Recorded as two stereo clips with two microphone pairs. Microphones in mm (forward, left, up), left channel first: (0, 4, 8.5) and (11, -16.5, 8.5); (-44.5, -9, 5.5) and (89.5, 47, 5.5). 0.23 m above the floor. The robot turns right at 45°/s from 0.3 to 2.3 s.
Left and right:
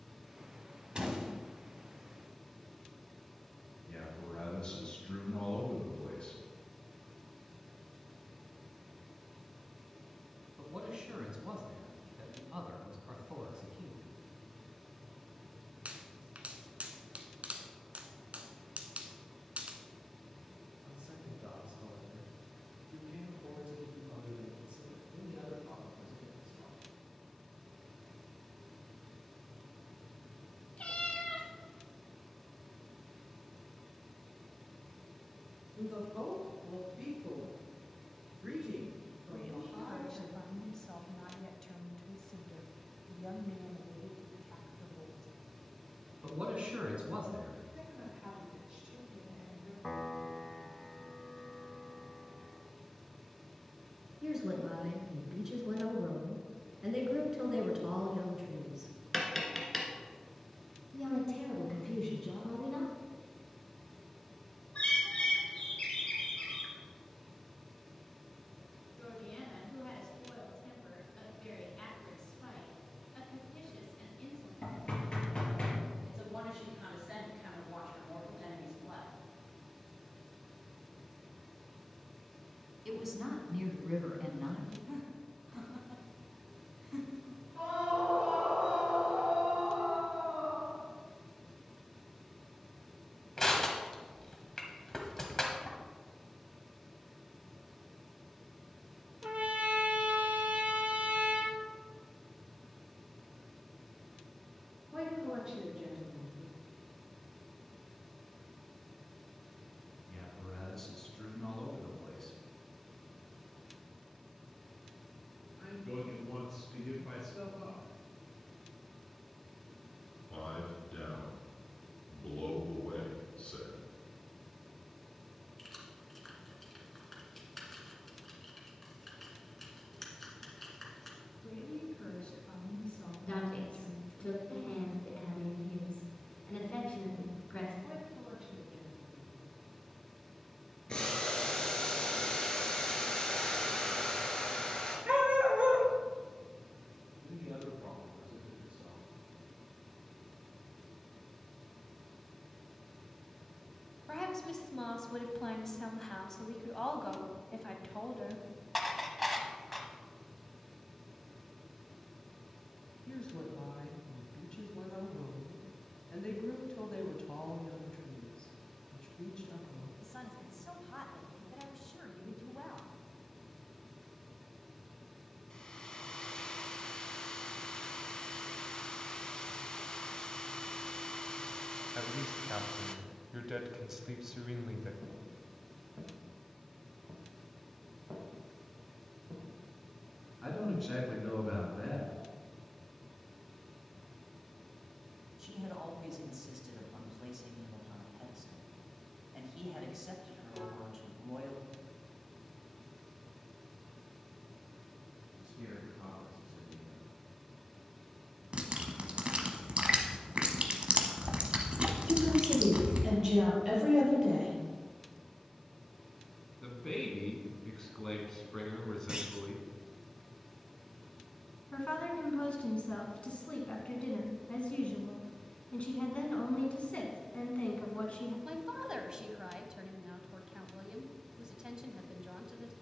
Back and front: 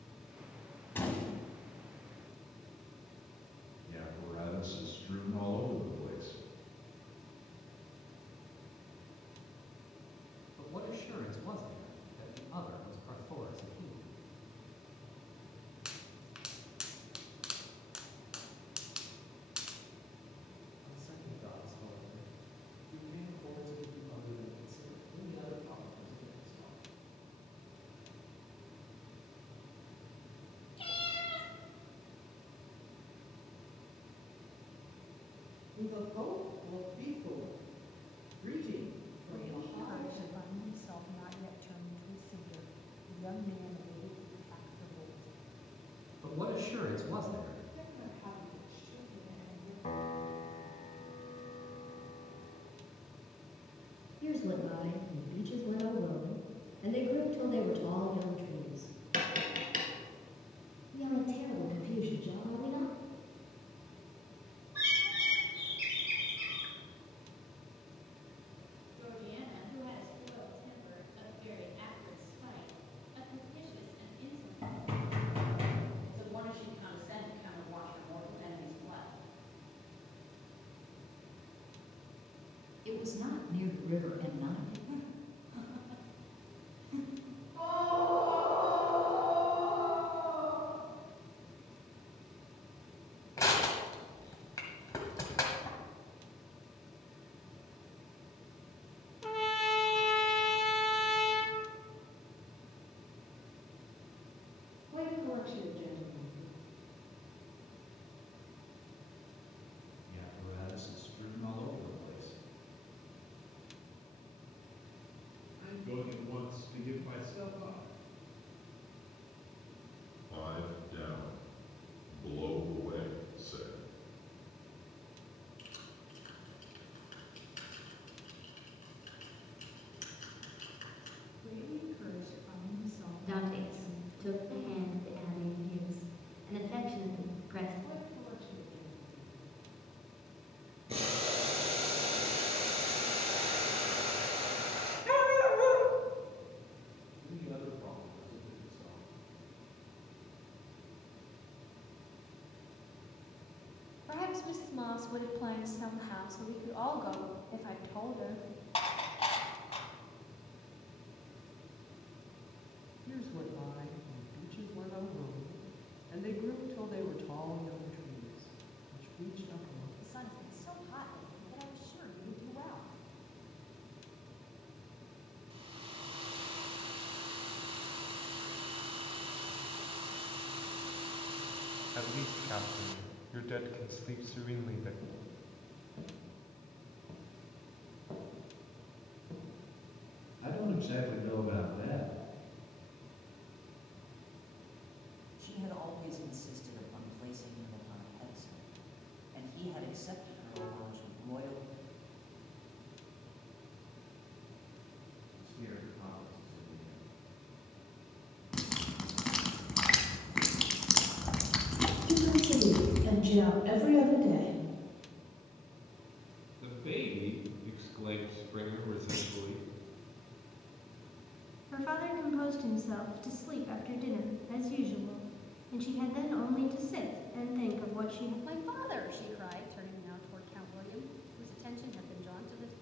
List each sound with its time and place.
0.9 s a door slam: 90° right, 1.3 m; by 1.3 s 70° right, 1.3 m
3.9 s a man speaking: 145° left, 1.9 m
10.6 s a man speaking: 100° right, 2.0 m
15.8 s a pop: 60° right, 1.0 m
20.8 s a man speaking: 45° right, 3.5 m
25.1 s a man speaking: 20° right, 4 m
30.8 s a cat meowing: 150° left, 1.6 m
35.8 s a woman speaking: straight ahead, 3 m
39.3 s a woman speaking: 155° left, 0.9 m
46.2 s a man speaking: 40° right, 2.5 m
47.7 s a woman speaking: 5° right, 5 m
49.8 s a piano: 150° right, 0.7 m
54.2 s a woman speaking: 130° right, 2.5 m
59.1 s tapping: 35° left, 1.7 m
60.9 s a woman speaking: 170° right, 1.9 m
64.8 s a bird: 90° left, 4 m
69.0 s a woman speaking: 60° left, 2.5 m
74.6 s knocking: 70° left, 5 m
76.0 s a woman speaking: straight ahead, 4.5 m
82.8 s a woman speaking: 15° left, 2 m
84.9 s laughter: 10° left, 1.5 m
87.5 s a scream: 30° right, 4.5 m
93.4 s crushing: 165° left, 1.5 m
99.2 s a trumpet: 65° right, 1.1 m
104.9 s a woman speaking: 5° right, 3.5 m
110.1 s a man speaking: 170° right, 2.5 m
115.6 s a man speaking: 30° left, 4 m
120.3 s a man speaking: 130° left, 2.5 m
125.6 s keys jangling: 155° right, 2 m
131.4 s a woman speaking: 90° left, 3 m
133.3 s a woman speaking: 105° left, 3 m
137.8 s a woman speaking: 115° right, 1.9 m
140.9 s boiling: 65° left, 2 m
145.1 s a dog barking: 75° right, 1.8 m
147.2 s a man speaking: 65° right, 4.5 m
154.1 s a woman speaking: 170° left, 1.3 m
158.8 s dishes clattering: 150° right, 1.0 m
163.1 s a woman speaking: 125° left, 1.2 m
170.0 s a woman speaking: 170° right, 1.3 m
175.5 s a hair dryer: 65° left, 0.6 m
181.9 s a man speaking: 100° right, 1.0 m
185.0 s footsteps: 20° right, 2.5 m; by 189.5 s 45° right, 4.5 m
190.4 s a man speaking: 155° right, 3 m
195.4 s a man speaking: 15° right, 1.7 m
200.6 s a piano: 105° right, 1.6 m
205.4 s a man speaking: 20° right, 3 m
208.5 s dripping: 70° right, 0.9 m
212.1 s a woman speaking: 5° left, 4.5 m
216.6 s a man speaking: 45° left, 2 m
219.1 s a clunk: 30° right, 0.9 m
221.7 s a woman speaking: 120° left, 1.8 m
228.4 s a woman speaking: 35° right, 1.1 m